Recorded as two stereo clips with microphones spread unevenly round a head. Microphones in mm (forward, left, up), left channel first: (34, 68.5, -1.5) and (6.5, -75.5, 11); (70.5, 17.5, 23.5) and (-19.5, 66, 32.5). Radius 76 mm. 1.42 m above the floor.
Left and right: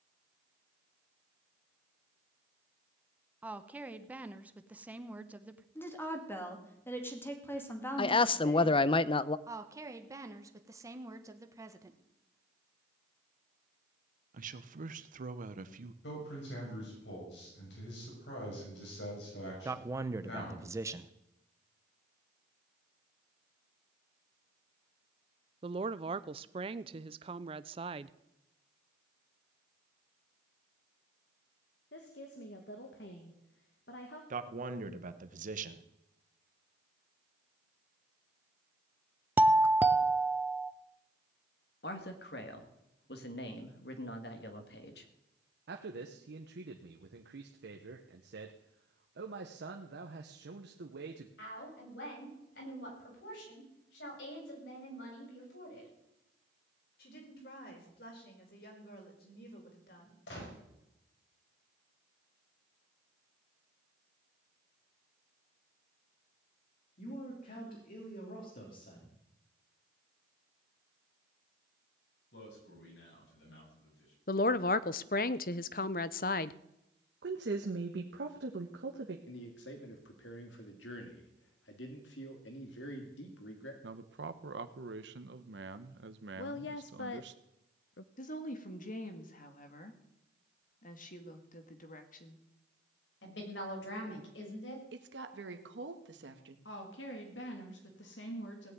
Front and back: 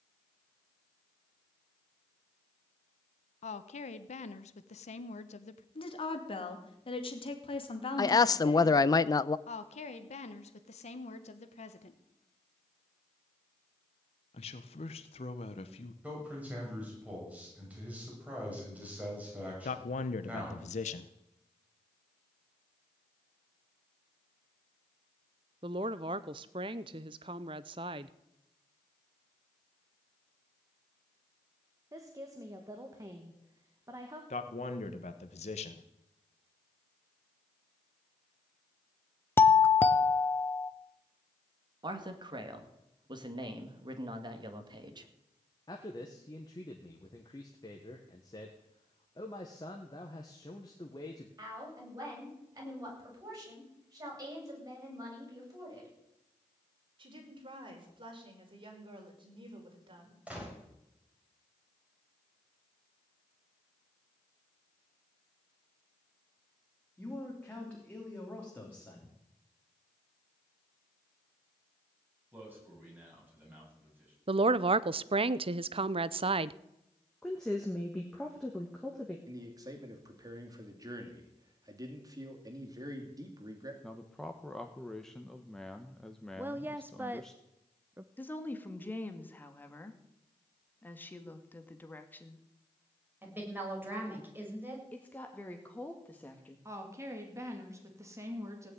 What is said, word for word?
all carried banners with the same words of the I asked them whether I might not li- all carried banners with the same words of the president. Doc wondered about the physician. The Lord of Arkle sprang to his comrade's side. Doc wondered about the physician. Arthur Crail was the name written on that yellow page. After this he entreated me with increased favour, and said, O my son, thou hast shown us the way to... How, and when, and in what proportion, shall aids of men and money be afforded? She didn't rise, blushing as a young girl at Geneva would have done. You are Count Ilya Rostov's son. Close were we now to the mouth of the fish. The Lord of Arkle sprang to his comrade's side. Quinces may be profitably cultivated. In the excitement of preparing for the journey, I didn't feel any very deep regret. Now the proper operation of man as man well, yes, is but it is only from James, however, as she looked at the direction. A bit melodramatic, isn't it? It's got very cold this afternoon. All carried banners with the same words of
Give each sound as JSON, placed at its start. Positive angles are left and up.
{"t": 3.4, "sound": "a woman speaking", "azimuth_deg": -20, "distance_m": 0.9}
{"t": 5.8, "sound": "a woman speaking", "azimuth_deg": 5, "distance_m": 2.5}
{"t": 8.0, "sound": "a man speaking", "azimuth_deg": 25, "distance_m": 0.6}
{"t": 9.5, "sound": "a woman speaking", "azimuth_deg": -30, "distance_m": 1.6}
{"t": 14.3, "sound": "a man speaking", "azimuth_deg": -65, "distance_m": 1.0}
{"t": 16.0, "sound": "a man speaking", "azimuth_deg": 75, "distance_m": 6.5}
{"t": 19.6, "sound": "a man speaking", "azimuth_deg": -30, "distance_m": 0.7}
{"t": 25.6, "sound": "a woman speaking", "azimuth_deg": -160, "distance_m": 0.6}
{"t": 31.9, "sound": "a woman speaking", "azimuth_deg": 90, "distance_m": 2.0}
{"t": 34.3, "sound": "a man speaking", "azimuth_deg": -65, "distance_m": 1.3}
{"t": 39.4, "sound": "a doorbell", "azimuth_deg": -30, "distance_m": 0.7}
{"t": 41.8, "sound": "a man speaking", "azimuth_deg": 105, "distance_m": 2.0}
{"t": 45.7, "sound": "a man speaking", "azimuth_deg": -90, "distance_m": 1.2}
{"t": 51.4, "sound": "a woman speaking", "azimuth_deg": 95, "distance_m": 8.5}
{"t": 57.0, "sound": "a woman speaking", "azimuth_deg": 115, "distance_m": 4.5}
{"t": 60.3, "sound": "a gunshot", "azimuth_deg": 75, "distance_m": 5.5}
{"t": 67.0, "sound": "a man speaking", "azimuth_deg": 45, "distance_m": 3.0}
{"t": 72.3, "sound": "a man speaking", "azimuth_deg": 80, "distance_m": 8.5}
{"t": 74.3, "sound": "a woman speaking", "azimuth_deg": 115, "distance_m": 0.6}
{"t": 77.2, "sound": "a woman speaking", "azimuth_deg": -115, "distance_m": 1.3}
{"t": 79.3, "sound": "a man speaking", "azimuth_deg": 100, "distance_m": 2.5}
{"t": 83.8, "sound": "a man speaking", "azimuth_deg": -115, "distance_m": 1.0}
{"t": 86.4, "sound": "a woman speaking", "azimuth_deg": 80, "distance_m": 0.7}
{"t": 88.2, "sound": "a woman speaking", "azimuth_deg": 45, "distance_m": 1.9}
{"t": 93.2, "sound": "a woman speaking", "azimuth_deg": 80, "distance_m": 5.5}
{"t": 94.9, "sound": "a woman speaking", "azimuth_deg": -110, "distance_m": 1.6}
{"t": 96.7, "sound": "a woman speaking", "azimuth_deg": 90, "distance_m": 2.5}